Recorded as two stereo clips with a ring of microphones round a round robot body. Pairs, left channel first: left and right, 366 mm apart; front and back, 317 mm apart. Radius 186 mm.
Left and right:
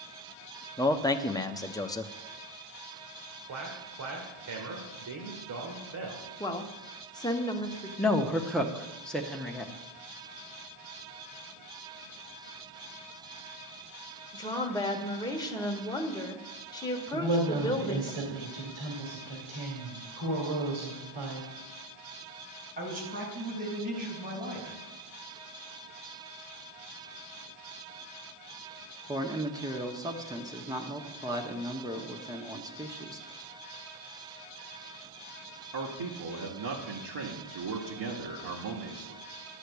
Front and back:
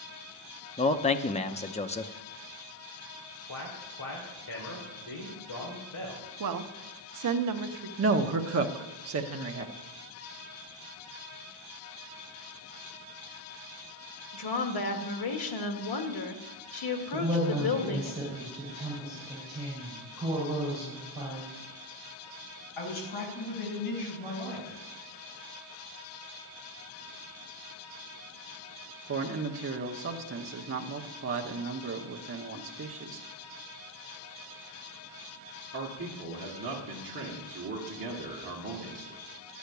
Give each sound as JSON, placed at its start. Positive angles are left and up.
{"t": 0.8, "sound": "a man speaking", "azimuth_deg": 25, "distance_m": 0.6}
{"t": 3.5, "sound": "a man speaking", "azimuth_deg": -45, "distance_m": 1.9}
{"t": 6.4, "sound": "a woman speaking", "azimuth_deg": 170, "distance_m": 1.1}
{"t": 8.0, "sound": "a woman speaking", "azimuth_deg": 175, "distance_m": 0.9}
{"t": 14.3, "sound": "a woman speaking", "azimuth_deg": 10, "distance_m": 1.6}
{"t": 17.1, "sound": "a woman speaking", "azimuth_deg": -100, "distance_m": 3.0}
{"t": 22.8, "sound": "a man speaking", "azimuth_deg": -20, "distance_m": 4.0}
{"t": 29.1, "sound": "a man speaking", "azimuth_deg": -165, "distance_m": 1.1}
{"t": 35.7, "sound": "a man speaking", "azimuth_deg": -120, "distance_m": 1.6}